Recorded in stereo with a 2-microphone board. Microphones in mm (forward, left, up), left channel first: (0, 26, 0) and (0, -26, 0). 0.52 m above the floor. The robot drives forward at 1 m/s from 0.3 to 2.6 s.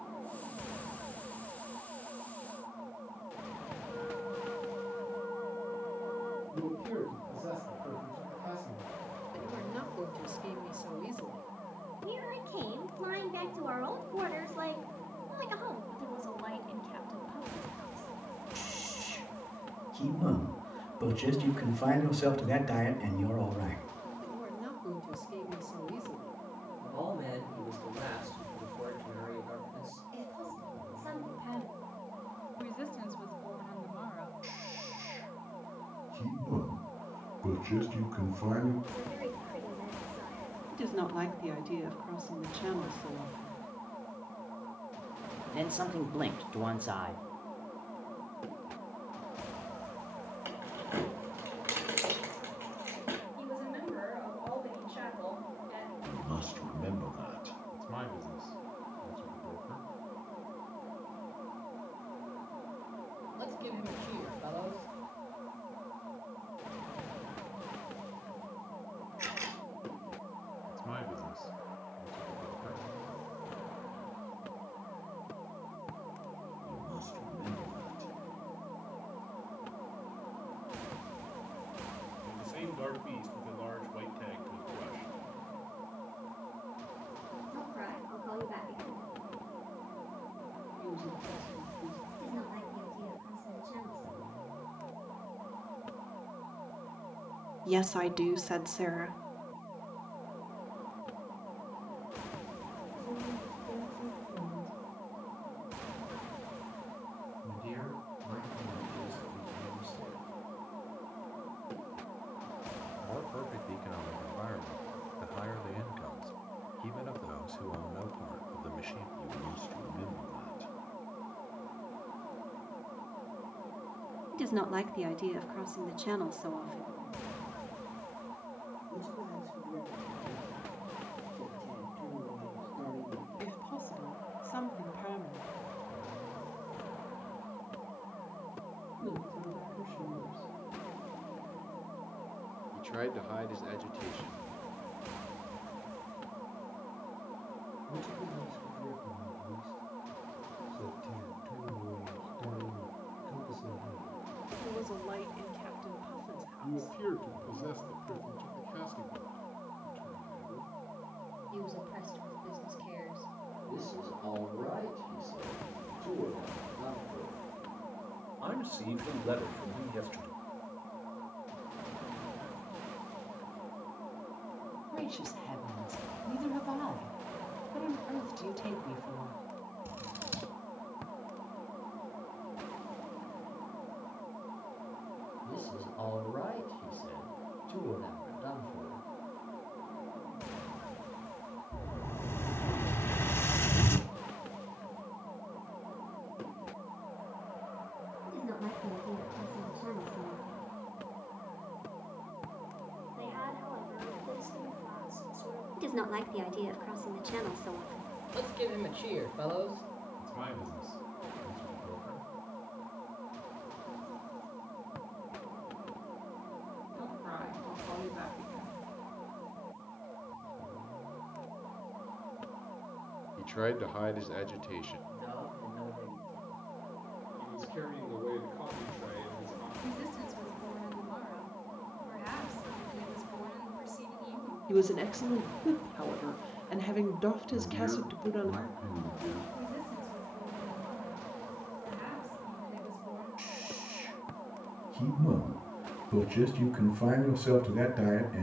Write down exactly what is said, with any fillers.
You appear to possess the perfect capacity. But you are not going to escape me so easily. Here I came, flying back to our old quarters like, like a home. There was a light in Captain Puff's eyes. Shh. Keep mum. But just you confine yourself to that diet and you're all right. But you are not going to escape me so easily. Of all men, he was the last who could afford to marry a governess. If possible, some companion. Resistance was born on the morrow. Keep mum. But just you confine it. He's a very pretty man, sire. He does not like the idea of crossing the channel so often. Then something blinked to one side. He was a member of Albany Chapel, and... You must remember that. It's my business, answered the broker. Let's give him a cheer, fellows. It's my business, answered the broker. You must remember that. It was the same dark beast with a large white tag to his brush. Don't cry, I'll call you back again. He was impressed with his wisdom. He does not like the idea of crossing the channel so often. Yes, I do, said Sarah. My dear, my opinion is that we've made a mistake. A more perfect economic environment, the higher the incomes, even of those who own no part of the machine. You must remember that. He does not like the idea of crossing the channel so often. What's your plans for directing our forces? Said Tad, turning away and starting with, if possible, something permanent. Lily threw back her shoulders. He tried to hide his agitation. What's your plans for directing me, at least? Said Tad, turning away and starting with compass in hand. But there was a light in Captain Puffin's house. You appear to possess the privilege of the casting vote, returned Hagrid. He was oppressed with business cares. This is all right, he said. Two of them, not good. I received a letter from him yesterday. Gracious heavens, neither have I. What on earth do you take me for? This is all right, he said. Two of them are done for. He does not like the idea of crossing the channel so often. They had, however, been sitting fast, sort of... He does not like the idea of crossing the channel so often. Let's give him a cheer, fellows. It's my business, answered the broker. Don't cry, I'll call you back again. He tried to hide his agitation. Dove had no dignity. He was carrying away the coffee tray on his arm. Resistance was born on the morrow. Perhaps even it was born on the preceding evening. He was an excellent whip, however, and having doffed his cassock to put on... My opinion is... Resistance was born on the morrow. Perhaps even it was born... Shh. Keep mum. But just you confine yourself to that diet and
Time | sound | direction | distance
3.9 | a flute | 40° left (ahead or behind) | 3 m
6.5 | a man speaking | 70° right (ahead or behind) | 2 m
9.3 | a woman speaking | 25° right (ahead or behind) | 1.0 m
12.0 | a woman speaking | 50° right (ahead or behind) | 1.4 m
15.9 | a woman speaking | centre (ahead or behind) | 1.2 m
18.6 | a man speaking | centre (ahead or behind) | 3.5 m
24.2 | a woman speaking | 10° right (ahead or behind) | 1.2 m
26.8 | a man speaking | 70° right (ahead or behind) | 6 m
30.1 | a woman speaking | 65° right (ahead or behind) | 4 m
32.6 | a woman speaking | 25° left (ahead or behind) | 0.8 m
34.4 | a man speaking | 65° right (ahead or behind) | 3.5 m
38.9 | a woman speaking | 50° right (ahead or behind) | 1.8 m
40.7 | a woman speaking | 20° right (ahead or behind) | 1.3 m
45.5 | a man speaking | 30° right (ahead or behind) | 0.9 m
50.5 | keys jangling | 55° right (ahead or behind) | 2 m
53.4 | a woman speaking | 30° right (ahead or behind) | 7 m
56.0 | a man speaking | 30° right (ahead or behind) | 2 m
57.7 | a man speaking | 10° right (ahead or behind) | 1.3 m
63.4 | a man speaking | 65° right (ahead or behind) | 2 m
69.2 | a camera shutter | 65° right (ahead or behind) | 2 m
70.7 | a man speaking | 5° left (ahead or behind) | 1.3 m
76.6 | a man speaking | 75° right (ahead or behind) | 2.5 m
82.3 | a man speaking | 15° right (ahead or behind) | 2.5 m
87.5 | a woman speaking | 60° right (ahead or behind) | 6 m
90.8 | a woman speaking | 30° right (ahead or behind) | 7 m
92.1 | a woman speaking | 70° right (ahead or behind) | 5 m
97.7 | a woman speaking | 15° right (ahead or behind) | 0.7 m
103.0 | a woman speaking | 30° left (ahead or behind) | 1.4 m
107.4 | a man speaking | 45° right (ahead or behind) | 5 m
113.0 | a man speaking | 10° left (ahead or behind) | 0.7 m
119.2 | a man speaking | 25° left (ahead or behind) | 0.7 m
124.3 | a woman speaking | 20° right (ahead or behind) | 0.7 m
128.9 | a man speaking | 60° right (ahead or behind) | 6.5 m
133.4 | a woman speaking | 40° left (ahead or behind) | 0.8 m
139.0 | a woman speaking | 75° right (ahead or behind) | 6.5 m
142.7 | a man speaking | 15° right (ahead or behind) | 0.7 m
147.9 | a man speaking | 20° right (ahead or behind) | 1.5 m
154.5 | a woman speaking | 15° right (ahead or behind) | 1.6 m
156.6 | a man speaking | 30° left (ahead or behind) | 1.3 m
161.5 | a woman speaking | 25° right (ahead or behind) | 1.5 m
163.7 | a man speaking | 75° right (ahead or behind) | 5 m
168.4 | a man speaking | 40° right (ahead or behind) | 1.5 m
174.9 | a woman speaking | 5° right (ahead or behind) | 1.3 m
179.8 | scissors | 45° right (ahead or behind) | 1.2 m
185.4 | a man speaking | 30° left (ahead or behind) | 1.8 m
191.7 | an explosion | 50° left (ahead or behind) | 0.8 m
198.3 | a woman speaking | 30° right (ahead or behind) | 4 m
203.2 | a woman speaking | 50° right (ahead or behind) | 1.6 m
205.8 | a woman speaking | 25° right (ahead or behind) | 0.9 m
208.3 | a man speaking | 35° right (ahead or behind) | 1.6 m
210.2 | a man speaking | 20° right (ahead or behind) | 5.5 m
217.0 | a woman speaking | 25° right (ahead or behind) | 5 m
223.4 | a man speaking | 20° left (ahead or behind) | 0.7 m
225.1 | a man speaking | 60° right (ahead or behind) | 5.5 m
227.4 | a man speaking | 45° right (ahead or behind) | 6.5 m
229.8 | a woman speaking | centre (ahead or behind) | 3.5 m
234.7 | a woman speaking | 5° left (ahead or behind) | 0.7 m
237.5 | a man speaking | 30° right (ahead or behind) | 7 m
239.5 | a woman speaking | 70° right (ahead or behind) | 1.9 m
243.4 | a man speaking | 35° right (ahead or behind) | 3 m